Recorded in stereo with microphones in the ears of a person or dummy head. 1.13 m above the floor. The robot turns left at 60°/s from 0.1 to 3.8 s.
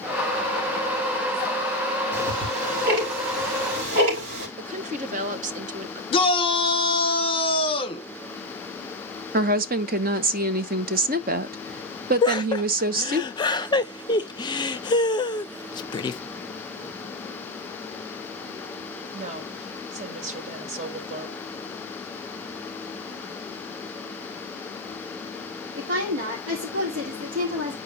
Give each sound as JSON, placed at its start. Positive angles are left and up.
{"t": 2.1, "sound": "ticking", "side_deg": -10, "distance_m": 3.5}
{"t": 4.6, "sound": "a woman speaking", "side_deg": -45, "distance_m": 0.8}
{"t": 6.1, "sound": "a shout", "side_deg": 30, "distance_m": 0.8}
{"t": 9.3, "sound": "a woman speaking", "side_deg": -45, "distance_m": 0.7}
{"t": 12.2, "sound": "laughter", "side_deg": 20, "distance_m": 0.7}
{"t": 19.1, "sound": "a woman speaking", "side_deg": -40, "distance_m": 1.7}
{"t": 25.8, "sound": "a woman speaking", "side_deg": -80, "distance_m": 3.0}